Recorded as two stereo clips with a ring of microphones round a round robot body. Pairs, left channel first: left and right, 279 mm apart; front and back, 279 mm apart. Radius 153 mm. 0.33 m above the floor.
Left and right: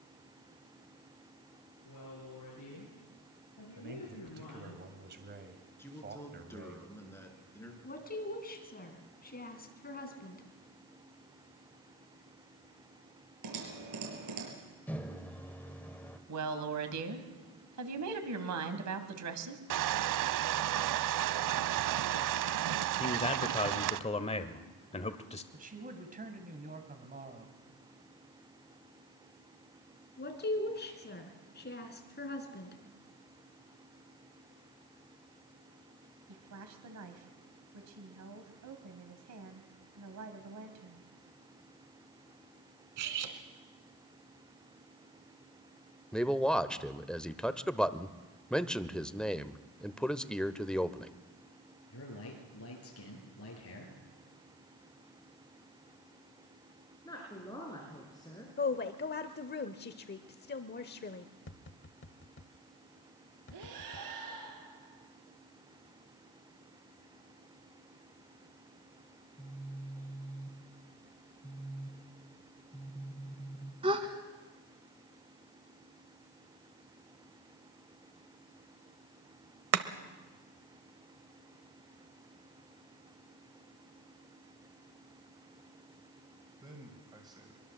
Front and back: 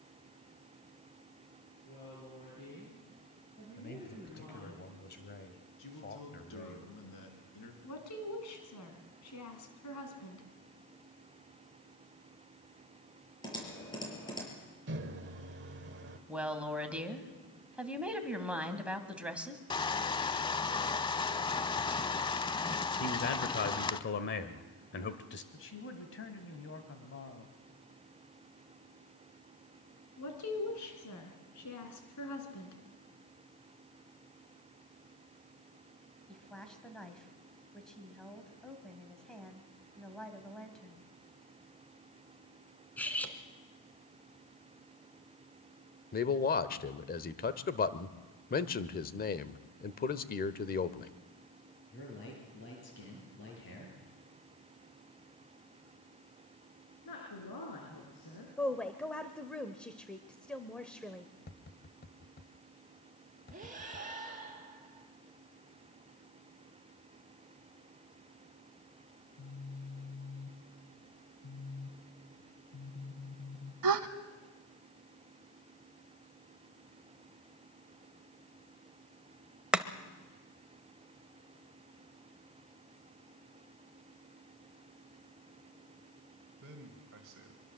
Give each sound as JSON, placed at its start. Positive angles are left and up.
{"t": 1.9, "sound": "a woman speaking", "azimuth_deg": 70, "distance_m": 6.5}
{"t": 3.8, "sound": "a man speaking", "azimuth_deg": -45, "distance_m": 2.0}
{"t": 5.8, "sound": "a man speaking", "azimuth_deg": 10, "distance_m": 5.0}
{"t": 7.8, "sound": "a woman speaking", "azimuth_deg": 35, "distance_m": 3.5}
{"t": 13.4, "sound": "typing on a keyboard", "azimuth_deg": -75, "distance_m": 7.0}
{"t": 14.9, "sound": "a microwave", "azimuth_deg": 170, "distance_m": 1.2}
{"t": 16.3, "sound": "a woman speaking", "azimuth_deg": -95, "distance_m": 2.5}
{"t": 19.7, "sound": "crushing", "azimuth_deg": -75, "distance_m": 0.7}
{"t": 23.0, "sound": "a man speaking", "azimuth_deg": 30, "distance_m": 1.2}
{"t": 25.5, "sound": "a man speaking", "azimuth_deg": -35, "distance_m": 3.0}
{"t": 30.2, "sound": "a woman speaking", "azimuth_deg": 35, "distance_m": 4.0}
{"t": 36.3, "sound": "a woman speaking", "azimuth_deg": -90, "distance_m": 2.0}
{"t": 43.0, "sound": "cutlery clinking", "azimuth_deg": -85, "distance_m": 2.0}
{"t": 46.1, "sound": "a man speaking", "azimuth_deg": 5, "distance_m": 0.9}
{"t": 51.9, "sound": "a man speaking", "azimuth_deg": 55, "distance_m": 8.0}
{"t": 57.0, "sound": "a woman speaking", "azimuth_deg": 15, "distance_m": 4.5}
{"t": 58.6, "sound": "a woman speaking", "azimuth_deg": 85, "distance_m": 0.9}
{"t": 61.5, "sound": "tapping", "azimuth_deg": 55, "distance_m": 0.9}
{"t": 63.5, "sound": "breathing", "azimuth_deg": -120, "distance_m": 3.5}
{"t": 69.2, "sound": "a phone buzzing", "azimuth_deg": 5, "distance_m": 4.5}
{"t": 73.8, "sound": "a gasp", "azimuth_deg": -165, "distance_m": 1.1}
{"t": 79.7, "sound": "chopping", "azimuth_deg": -95, "distance_m": 1.2}
{"t": 86.6, "sound": "a man speaking", "azimuth_deg": -160, "distance_m": 2.0}